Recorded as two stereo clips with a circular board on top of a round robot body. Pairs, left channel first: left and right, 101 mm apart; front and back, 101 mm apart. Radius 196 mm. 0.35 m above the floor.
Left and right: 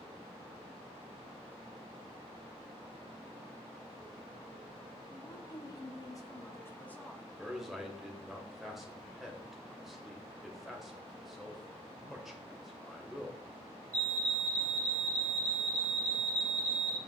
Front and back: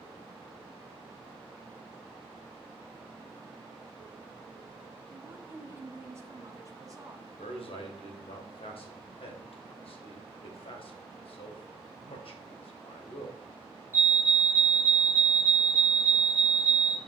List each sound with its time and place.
5.1 s a woman speaking: 115° left, 2 m; by 7.3 s 175° left, 1.5 m
7.4 s a man speaking: 5° right, 2 m
13.9 s a fire alarm: 135° right, 2.5 m